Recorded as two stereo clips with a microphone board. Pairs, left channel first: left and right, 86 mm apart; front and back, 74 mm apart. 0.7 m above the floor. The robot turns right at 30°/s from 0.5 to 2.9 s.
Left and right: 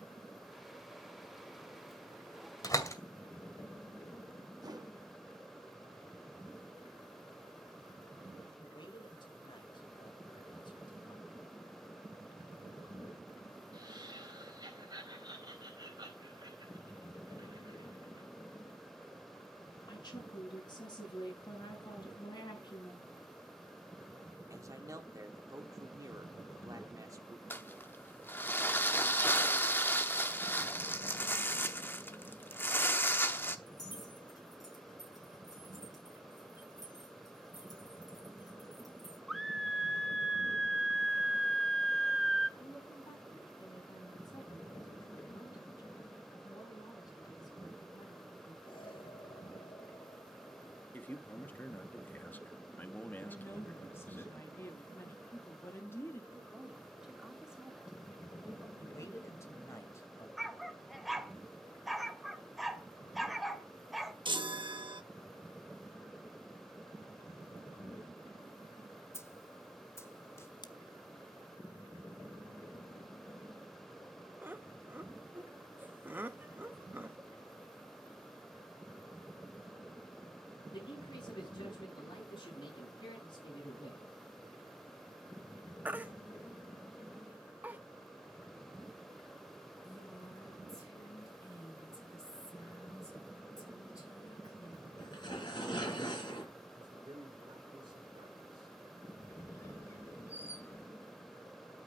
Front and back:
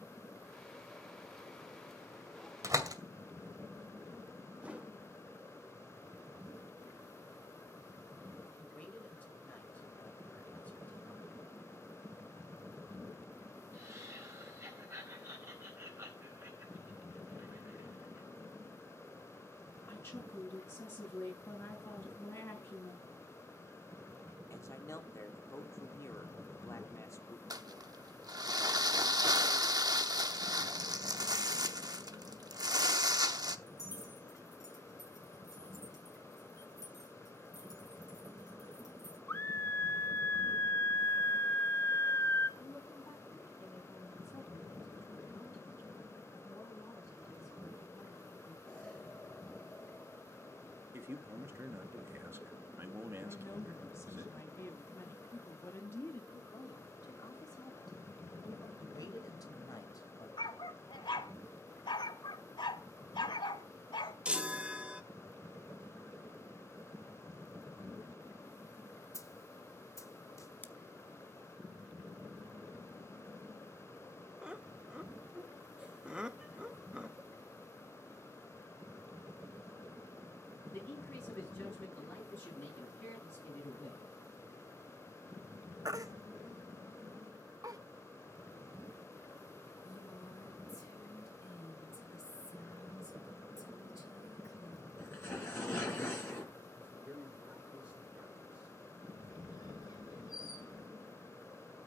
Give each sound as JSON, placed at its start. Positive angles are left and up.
{"t": 2.6, "sound": "a door slam", "azimuth_deg": 135, "distance_m": 2.0}
{"t": 4.6, "sound": "a whoosh", "azimuth_deg": -110, "distance_m": 0.8}
{"t": 8.6, "sound": "a man speaking", "azimuth_deg": 70, "distance_m": 4.0}
{"t": 13.7, "sound": "laughter", "azimuth_deg": -125, "distance_m": 4.5}
{"t": 19.9, "sound": "a woman speaking", "azimuth_deg": 55, "distance_m": 7.0}
{"t": 24.5, "sound": "a man speaking", "azimuth_deg": -45, "distance_m": 1.7}
{"t": 27.5, "sound": "crumpling", "azimuth_deg": 155, "distance_m": 1.0}
{"t": 33.7, "sound": "keys jangling", "azimuth_deg": 45, "distance_m": 7.5}
{"t": 39.3, "sound": "a scream", "azimuth_deg": 0, "distance_m": 0.6}
{"t": 42.6, "sound": "a woman speaking", "azimuth_deg": 50, "distance_m": 6.0}
{"t": 48.6, "sound": "an explosion", "azimuth_deg": 75, "distance_m": 5.5}
{"t": 50.9, "sound": "a man speaking", "azimuth_deg": 145, "distance_m": 1.1}
{"t": 53.2, "sound": "a woman speaking", "azimuth_deg": 40, "distance_m": 1.1}
{"t": 56.3, "sound": "a woman speaking", "azimuth_deg": -10, "distance_m": 1.7}
{"t": 58.8, "sound": "a man speaking", "azimuth_deg": 35, "distance_m": 3.5}
{"t": 60.4, "sound": "a dog barking", "azimuth_deg": 0, "distance_m": 1.1}
{"t": 64.2, "sound": "a chime", "azimuth_deg": -105, "distance_m": 0.9}
{"t": 69.1, "sound": "a snare drum", "azimuth_deg": 35, "distance_m": 0.5}
{"t": 70.6, "sound": "scissors", "azimuth_deg": 65, "distance_m": 0.9}
{"t": 74.4, "sound": "laughter", "azimuth_deg": -115, "distance_m": 0.9}
{"t": 80.6, "sound": "a man speaking", "azimuth_deg": 55, "distance_m": 7.5}
{"t": 85.8, "sound": "a baby crying", "azimuth_deg": -155, "distance_m": 0.8}
{"t": 89.8, "sound": "a woman speaking", "azimuth_deg": 45, "distance_m": 8.5}
{"t": 95.0, "sound": "tearing paper", "azimuth_deg": 55, "distance_m": 6.5}
{"t": 96.7, "sound": "a man speaking", "azimuth_deg": -110, "distance_m": 2.5}
{"t": 99.2, "sound": "a squeak", "azimuth_deg": 30, "distance_m": 3.5}